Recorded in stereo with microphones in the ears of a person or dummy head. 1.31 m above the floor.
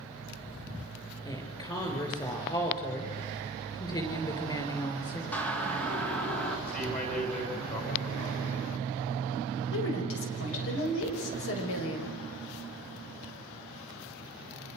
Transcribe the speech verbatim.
And Congress, uh, Halter, continuing the commanding officer. See why they were talking. You were not disappointed in the least, said Amelia.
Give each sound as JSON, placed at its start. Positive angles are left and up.
{"t": 1.2, "sound": "a woman speaking", "side_deg": 25, "distance_m": 5.5}
{"t": 5.3, "sound": "a siren", "side_deg": 5, "distance_m": 3.0}
{"t": 6.7, "sound": "a man speaking", "side_deg": 40, "distance_m": 10.0}
{"t": 9.7, "sound": "a woman speaking", "side_deg": 65, "distance_m": 6.0}